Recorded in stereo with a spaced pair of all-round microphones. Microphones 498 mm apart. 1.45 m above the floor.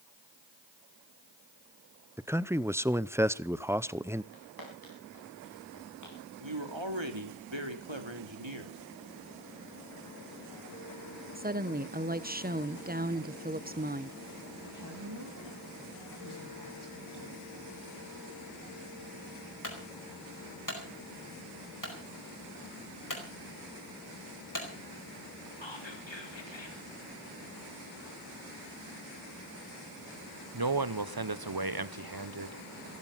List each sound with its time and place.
2.2 s a man speaking: 5° right (ahead or behind), 0.6 m
4.3 s footsteps: 50° left (ahead or behind), 7 m; by 6.2 s 35° left (ahead or behind), 7.5 m
6.4 s a man speaking: 70° right (ahead or behind), 3 m
11.3 s a woman speaking: 20° right (ahead or behind), 0.9 m
14.6 s a woman speaking: 40° right (ahead or behind), 9 m
19.6 s a clunk: 40° left (ahead or behind), 5 m
25.6 s whispering: 65° left (ahead or behind), 1.9 m
30.5 s a man speaking: 50° right (ahead or behind), 1.0 m